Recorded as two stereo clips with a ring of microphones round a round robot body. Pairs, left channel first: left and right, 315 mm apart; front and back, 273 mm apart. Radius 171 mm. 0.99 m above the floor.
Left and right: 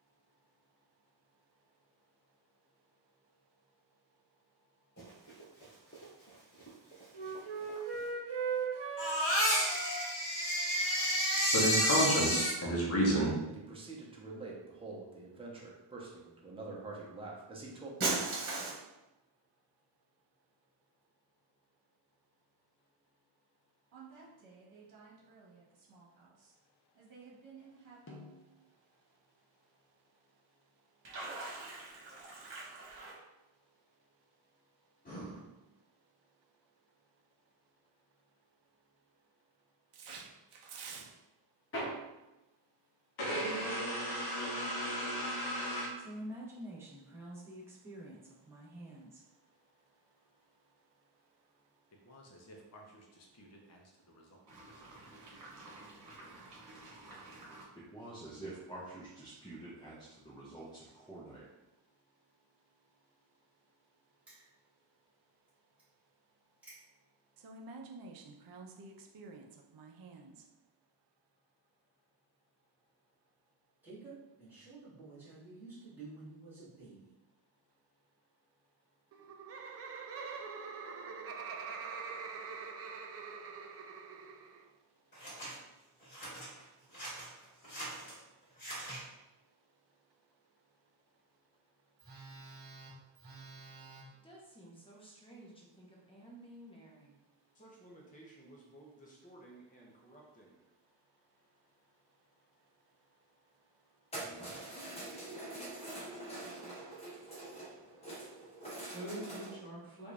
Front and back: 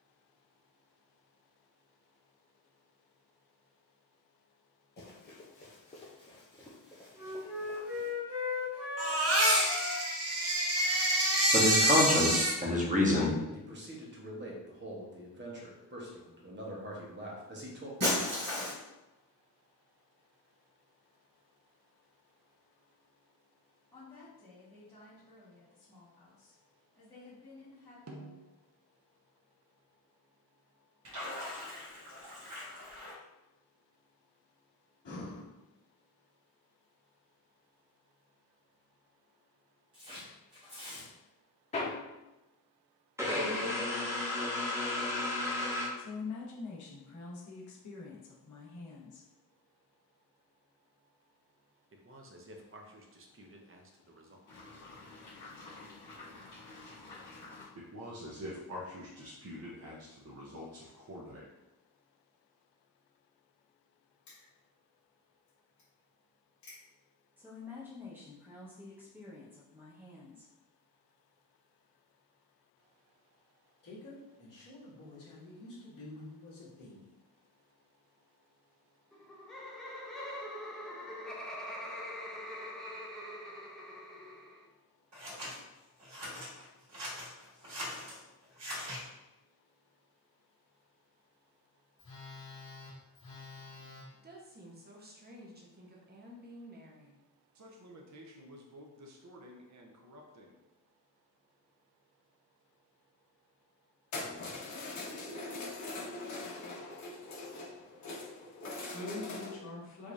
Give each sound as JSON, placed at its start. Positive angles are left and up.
{"t": 5.0, "sound": "running footsteps", "azimuth_deg": 40, "distance_m": 1.5}
{"t": 7.1, "sound": "a flute", "azimuth_deg": -105, "distance_m": 0.9}
{"t": 9.0, "sound": "a baby crying", "azimuth_deg": 140, "distance_m": 0.7}
{"t": 11.5, "sound": "a man speaking", "azimuth_deg": 120, "distance_m": 1.0}
{"t": 13.5, "sound": "a man speaking", "azimuth_deg": -155, "distance_m": 0.9}
{"t": 18.0, "sound": "breaking glass", "azimuth_deg": -140, "distance_m": 1.3}
{"t": 23.9, "sound": "a woman speaking", "azimuth_deg": -70, "distance_m": 1.4}
{"t": 28.1, "sound": "a snare drum", "azimuth_deg": 145, "distance_m": 0.5}
{"t": 31.1, "sound": "a splash", "azimuth_deg": -140, "distance_m": 1.2}
{"t": 35.0, "sound": "breathing", "azimuth_deg": 30, "distance_m": 1.5}
{"t": 39.9, "sound": "tearing paper", "azimuth_deg": -105, "distance_m": 0.6}
{"t": 41.7, "sound": "hammering", "azimuth_deg": 55, "distance_m": 0.6}
{"t": 43.2, "sound": "a blender", "azimuth_deg": 100, "distance_m": 0.8}
{"t": 46.0, "sound": "a woman speaking", "azimuth_deg": -10, "distance_m": 1.0}
{"t": 51.9, "sound": "a man speaking", "azimuth_deg": 135, "distance_m": 0.7}
{"t": 54.5, "sound": "boiling", "azimuth_deg": -55, "distance_m": 1.9}
{"t": 57.8, "sound": "a man speaking", "azimuth_deg": 165, "distance_m": 0.7}
{"t": 64.3, "sound": "crushing", "azimuth_deg": -5, "distance_m": 2.0}
{"t": 67.4, "sound": "a woman speaking", "azimuth_deg": -95, "distance_m": 0.7}
{"t": 73.8, "sound": "a man speaking", "azimuth_deg": -5, "distance_m": 1.8}
{"t": 79.1, "sound": "laughter", "azimuth_deg": -90, "distance_m": 0.6}
{"t": 85.1, "sound": "scissors", "azimuth_deg": 150, "distance_m": 1.6}
{"t": 92.0, "sound": "a phone buzzing", "azimuth_deg": -35, "distance_m": 0.9}
{"t": 94.1, "sound": "a woman speaking", "azimuth_deg": 155, "distance_m": 0.7}
{"t": 97.5, "sound": "a man speaking", "azimuth_deg": 155, "distance_m": 0.6}
{"t": 104.1, "sound": "keys jangling", "azimuth_deg": 20, "distance_m": 1.1}
{"t": 108.9, "sound": "a woman speaking", "azimuth_deg": 15, "distance_m": 1.3}